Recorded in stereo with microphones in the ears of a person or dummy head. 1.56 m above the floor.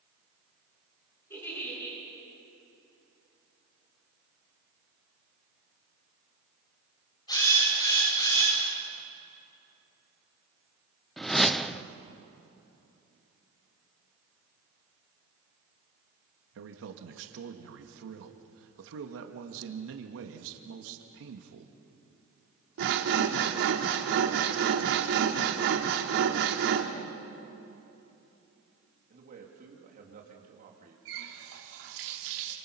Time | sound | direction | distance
1.3 | a giggle | 5° left (ahead or behind) | 9.5 m
7.3 | a drill | 15° left (ahead or behind) | 9 m
11.2 | a whoosh | 5° left (ahead or behind) | 0.6 m
16.6 | a man speaking | 70° right (ahead or behind) | 1.6 m
22.8 | sawing | 55° right (ahead or behind) | 1.7 m
29.1 | a man speaking | 50° right (ahead or behind) | 3 m
31.1 | a running tap | 70° right (ahead or behind) | 2 m